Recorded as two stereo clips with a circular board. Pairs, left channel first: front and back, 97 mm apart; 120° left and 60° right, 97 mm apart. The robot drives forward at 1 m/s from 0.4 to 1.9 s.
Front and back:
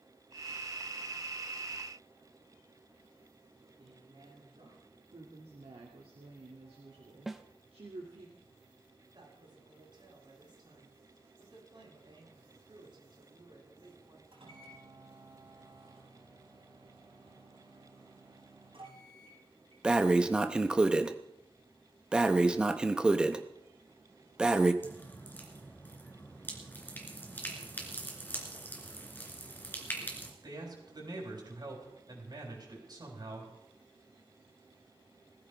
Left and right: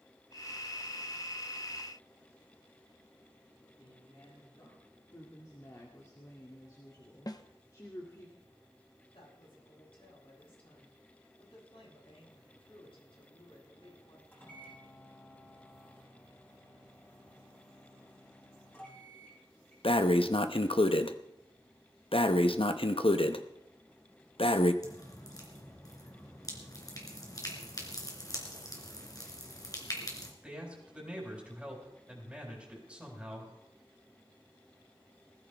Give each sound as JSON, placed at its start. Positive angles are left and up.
{"t": 3.8, "sound": "a man speaking", "azimuth_deg": 160, "distance_m": 6.0}
{"t": 5.1, "sound": "a woman speaking", "azimuth_deg": 175, "distance_m": 2.0}
{"t": 7.3, "sound": "a snare drum", "azimuth_deg": 95, "distance_m": 1.0}
{"t": 9.1, "sound": "a woman speaking", "azimuth_deg": 140, "distance_m": 7.5}
{"t": 14.3, "sound": "a microwave", "azimuth_deg": -170, "distance_m": 6.0}
{"t": 19.8, "sound": "breathing", "azimuth_deg": 100, "distance_m": 0.8}
{"t": 24.8, "sound": "dripping", "azimuth_deg": 70, "distance_m": 3.0}
{"t": 30.4, "sound": "a man speaking", "azimuth_deg": -140, "distance_m": 4.5}